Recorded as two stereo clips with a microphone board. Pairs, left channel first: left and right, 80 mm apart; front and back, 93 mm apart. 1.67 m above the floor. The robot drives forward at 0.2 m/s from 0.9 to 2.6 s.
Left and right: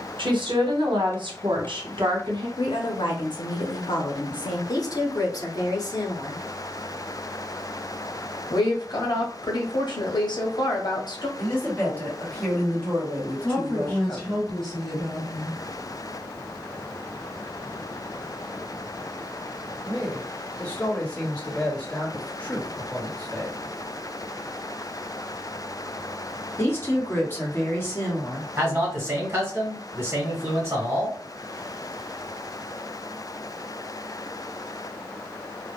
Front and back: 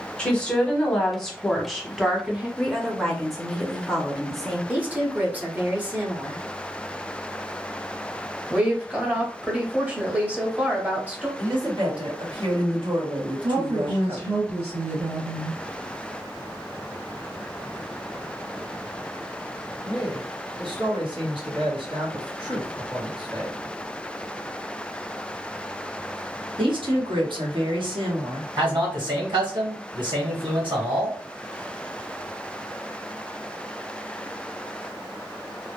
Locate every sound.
0.2 s a woman speaking: 80° right, 0.9 m; by 2.5 s 100° right, 0.9 m
2.6 s a woman speaking: 90° left, 0.6 m
4.7 s a woman speaking: 110° left, 0.8 m
8.5 s a woman speaking: 105° left, 0.8 m
11.4 s a woman speaking: 155° left, 1.3 m
13.4 s a woman speaking: straight behind, 1.7 m
19.9 s a man speaking: 160° left, 1.5 m
26.6 s a woman speaking: 150° left, 1.0 m
28.6 s a man speaking: 150° right, 1.1 m